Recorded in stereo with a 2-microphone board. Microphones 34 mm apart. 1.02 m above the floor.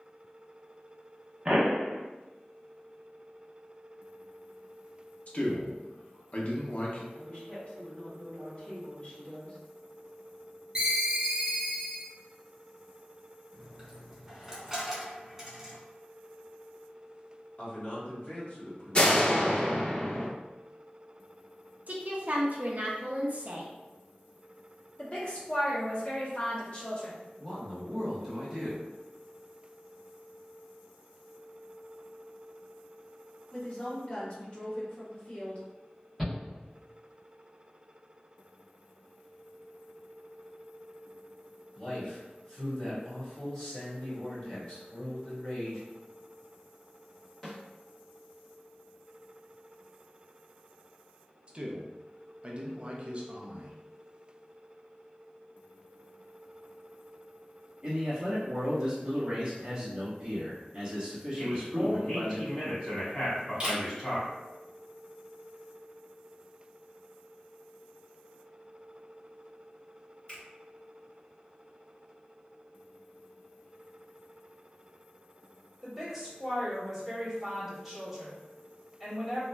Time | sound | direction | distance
1.4 | a pop | 35° right (ahead or behind) | 0.8 m
5.3 | a man speaking | 45° left (ahead or behind) | 0.7 m
7.1 | a woman speaking | 35° left (ahead or behind) | 1.7 m
10.8 | a ringtone | 20° right (ahead or behind) | 1.0 m
13.5 | a dropped coin | 10° right (ahead or behind) | 1.0 m
17.6 | a man speaking | 50° left (ahead or behind) | 1.3 m
18.9 | a door slam | 35° left (ahead or behind) | 0.7 m
21.9 | a woman speaking | 55° right (ahead or behind) | 0.6 m
25.0 | a woman speaking | 35° left (ahead or behind) | 1.0 m
27.4 | a man speaking | centre (ahead or behind) | 1.1 m
33.5 | a woman speaking | 35° left (ahead or behind) | 1.2 m
36.2 | a shout | 5° right (ahead or behind) | 1.1 m
41.8 | a man speaking | 20° left (ahead or behind) | 1.9 m
47.4 | a snare drum | 10° left (ahead or behind) | 1.3 m
51.5 | a man speaking | 35° right (ahead or behind) | 0.5 m
57.8 | a man speaking | 25° right (ahead or behind) | 1.6 m
61.4 | a man speaking | 20° left (ahead or behind) | 1.8 m
63.6 | a camera shutter | 35° right (ahead or behind) | 1.2 m
70.3 | a finger snap | 30° left (ahead or behind) | 1.6 m
75.8 | a woman speaking | 5° right (ahead or behind) | 1.4 m